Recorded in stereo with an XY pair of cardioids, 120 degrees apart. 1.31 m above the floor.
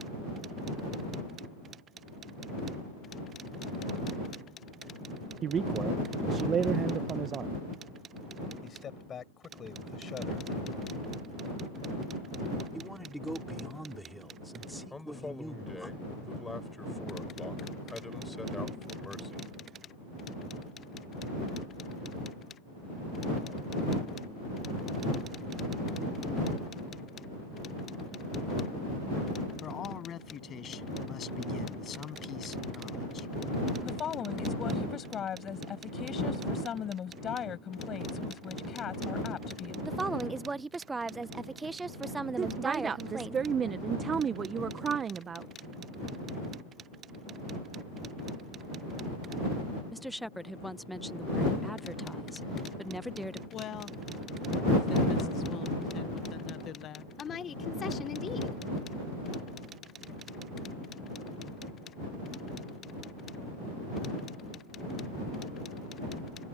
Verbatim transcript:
He recoiled, and she laid her hand upon his arm. He stepped back quickly with a shudder. He wanted to go beyond the hills and see on the following day, little after four o'clock, Adam set out for Mercy. For all refutation must begin with some piece of knowledge. The following is what he prescribes as efficacious for some of the most dire complaints with which cats are apt to be. The following is what he prescribes as efficacious for some of the most dire right complaints. This very minute and tell me what you are crying about. Mister Shepherd had once mentioned the word advertise, but never dared to. Well, said Missus Wilmington with another laugh. A mighty concession indeed.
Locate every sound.
5.4 s a man speaking: 50° right
8.6 s a man speaking: 40° left
12.7 s a man speaking: 5° right
14.9 s a man speaking: 10° left
29.6 s a man speaking: 50° left
33.8 s a woman speaking: 45° left
39.8 s a woman speaking: 20° right
42.4 s a woman speaking: 40° right
49.9 s a woman speaking: straight ahead
53.5 s a woman speaking: 60° left
57.2 s a woman speaking: 40° left